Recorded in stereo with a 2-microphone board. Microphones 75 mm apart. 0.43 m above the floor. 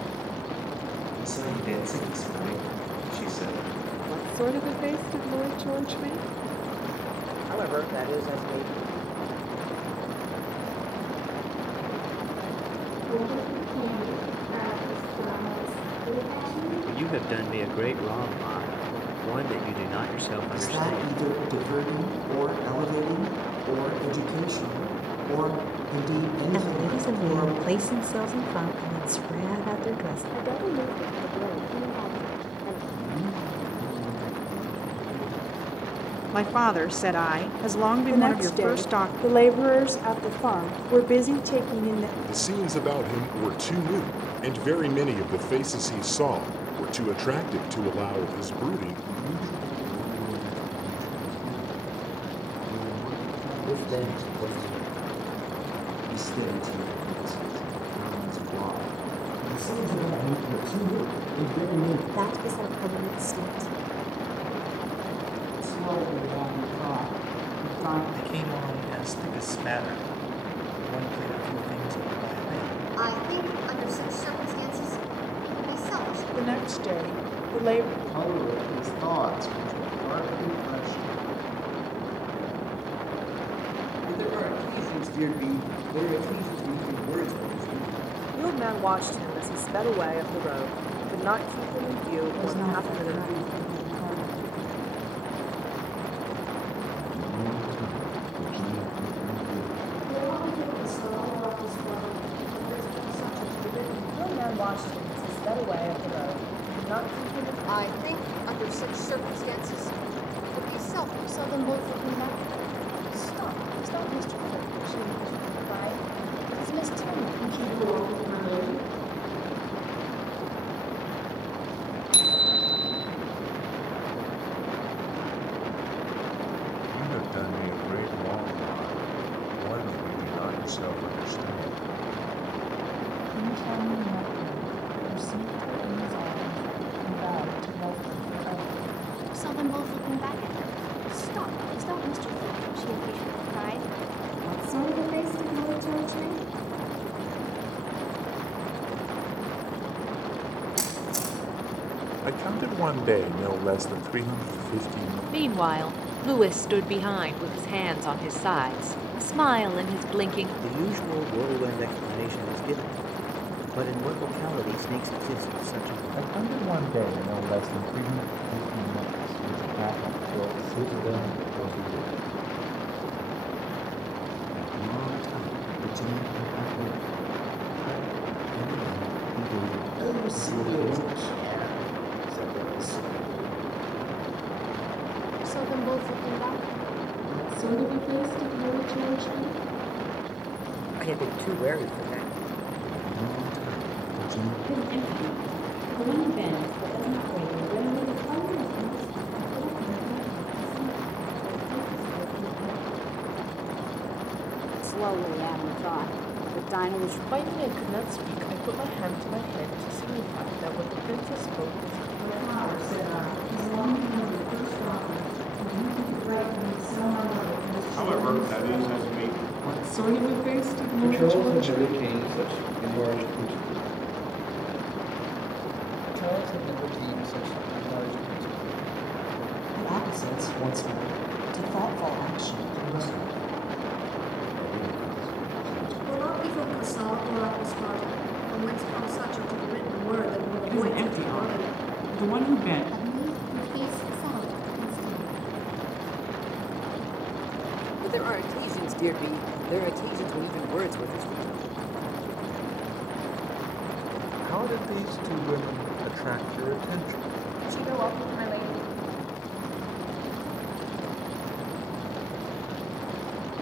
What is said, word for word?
I saw you dancing this morning, she said. What sort of a face did Lloyd George make? However, that is as may be. You have done me a great wrong, Ma. One that you do not yourself understand. It's not either diverting, or elevating, or educational, or indeed anything. And the ladies and gentlemen place themselves in front and then spread out their dresses. A double movement of the My father, said I, has long been one of your day, first doctors. The laborers at the farm were busy taking in the... The scenes about him were too new, and very many of the faces he saw were too attractive to allow of his brooding. With them to both of them, he stared to the faces, arms wide. The scenes about him were too new, and very many... That is our permanent state. They came on as thick as spatter. One played a few things over by a man. I think, under such circumstances, it would be selfish. The next day, the labor color of his thoughts was a dark impression. But there are occasions, dear B, there are occasions when you think words are easy. The old man watched him as he sped away up the road, could not keep him in view more than half a minute. I think, under such circumstances, it would be selfish. So then both of them left. Stop. Stop, Mister Miller. She replied. It is Miss Turner. You keep her over with her lady. You have done me a great wrong, one that you do not yourself understand. Can you tell me nothing? Received her in his arms and vowed to love her forever. Saw them both looking back at her. Stop, stop, Mister Fletcher, she impatiently cried. What sort of a face did Lloyd George make? I counted one day no less than three hundred fifty. Meanwhile, Louis stood behind with his hands on his sides, a smile in his blinking. The usual whirlwind explanation was given. But in what locality snakes exist with such a... I counted one day no less than three hundred fifty minutes which happened to a citadel of the year. A long time, Virginia and Apple. And then he gave it. Oh, see you don't care, said Louis. So them both looking back. What sort of a face did Lloyd George make? I had been too wary for that. Good empty. The one bends but does not break, when with the thunder of the slowly, Adam thought. But Dinah was fighting and could not speak. I put my hand to my head to signify that what the princess spoke was my power, said I. As long as you were the first daughter, and you could write me so much. However, that is as me. What sort of a face did Lloyd George make? Charles never came such enlarged principles. Charles had never taken such enlarged principles. The opposites, once more, to thoughtful action. Will not be from Casal or Apostata, from whence comes such a written word that will avoid empty heart. The one who bent. But there are occasions, dear B, there are occasions when even words were disputed. How did these two women attract your attention? Did she go up with my lady?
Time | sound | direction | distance
1.2 | a man speaking | 5° left (ahead or behind) | 10 m
4.0 | a woman speaking | 15° right (ahead or behind) | 1.0 m
7.5 | a man speaking | 45° right (ahead or behind) | 1.0 m
13.1 | a woman speaking | 60° right (ahead or behind) | 8 m
16.9 | a man speaking | 20° left (ahead or behind) | 1.0 m
20.5 | a woman speaking | 60° right (ahead or behind) | 5 m
26.5 | a woman speaking | 15° right (ahead or behind) | 1.2 m
30.3 | a woman speaking | 35° left (ahead or behind) | 1.0 m
33.0 | a man speaking | 10° left (ahead or behind) | 2.5 m
36.3 | a woman speaking | 10° left (ahead or behind) | 0.7 m
38.1 | a woman speaking | 30° left (ahead or behind) | 1.1 m
42.2 | a man speaking | 5° left (ahead or behind) | 1.0 m
49.0 | a man speaking | 50° right (ahead or behind) | 4 m
53.7 | a man speaking | 25° left (ahead or behind) | 1.8 m
56.1 | a man speaking | 55° right (ahead or behind) | 5.5 m
59.4 | a man speaking | 75° left (ahead or behind) | 6 m
62.1 | a woman speaking | 40° right (ahead or behind) | 1.5 m
65.6 | a woman speaking | 35° right (ahead or behind) | 4 m
68.1 | a man speaking | 5° left (ahead or behind) | 3 m
73.0 | a woman speaking | 45° right (ahead or behind) | 5 m
76.3 | a woman speaking | 5° right (ahead or behind) | 2 m
78.0 | a woman speaking | 50° left (ahead or behind) | 4.5 m
84.1 | a man speaking | 45° right (ahead or behind) | 8 m
88.4 | a woman speaking | 25° right (ahead or behind) | 0.9 m
92.2 | a woman speaking | 50° right (ahead or behind) | 3.5 m
96.9 | a man speaking | 25° left (ahead or behind) | 4 m
100.1 | a woman speaking | 45° left (ahead or behind) | 9 m
104.2 | a woman speaking | 5° left (ahead or behind) | 1.8 m
107.7 | a woman speaking | 45° left (ahead or behind) | 1.5 m
111.3 | a woman speaking | 55° left (ahead or behind) | 2.0 m
117.4 | a woman speaking | 70° right (ahead or behind) | 7 m
122.1 | a bicycle bell | 80° left | 3 m
126.8 | a man speaking | 55° left (ahead or behind) | 2.0 m
133.3 | a woman speaking | 65° right (ahead or behind) | 2.5 m
139.3 | a woman speaking | 5° right (ahead or behind) | 1.0 m
144.4 | a woman speaking | 35° right (ahead or behind) | 3.5 m
150.8 | a camera shutter | 5° left (ahead or behind) | 10 m
152.2 | a man speaking | 40° right (ahead or behind) | 1.0 m
155.3 | a woman speaking | 15° right (ahead or behind) | 0.8 m
160.6 | a man speaking | 35° right (ahead or behind) | 0.9 m
166.2 | a man speaking | 60° right (ahead or behind) | 1.7 m
170.8 | a man speaking | 20° right (ahead or behind) | 1.9 m
174.6 | a man speaking | 50° left (ahead or behind) | 5 m
180.0 | a man speaking | 65° right (ahead or behind) | 5.5 m
185.4 | a woman speaking | 45° left (ahead or behind) | 1.3 m
187.3 | a woman speaking | 70° right (ahead or behind) | 5 m
191.0 | a man speaking | 25° left (ahead or behind) | 1.4 m
192.8 | a man speaking | 45° left (ahead or behind) | 6 m
194.6 | a woman speaking | 25° right (ahead or behind) | 8.5 m
198.3 | a woman speaking | 45° right (ahead or behind) | 4 m
204.8 | a woman speaking | 30° left (ahead or behind) | 0.9 m
207.3 | a woman speaking | 10° right (ahead or behind) | 1.7 m
212.2 | a woman speaking | 70° right (ahead or behind) | 7.5 m
218.0 | a man speaking | 10° left (ahead or behind) | 4 m
219.6 | a woman speaking | 10° left (ahead or behind) | 5 m
221.0 | a man speaking | 20° right (ahead or behind) | 7.5 m
226.1 | a man speaking | 60° left (ahead or behind) | 2.5 m
229.8 | a man speaking | 65° left (ahead or behind) | 3 m
232.7 | a man speaking | 75° right (ahead or behind) | 8.5 m
236.1 | a woman speaking | centre (ahead or behind) | 7 m
240.7 | a woman speaking | 30° left (ahead or behind) | 4.5 m
242.9 | a woman speaking | 75° right (ahead or behind) | 3 m
248.0 | a man speaking | 40° left (ahead or behind) | 1.0 m
254.4 | a man speaking | 55° right (ahead or behind) | 1.5 m
257.6 | a woman speaking | 45° right (ahead or behind) | 2.5 m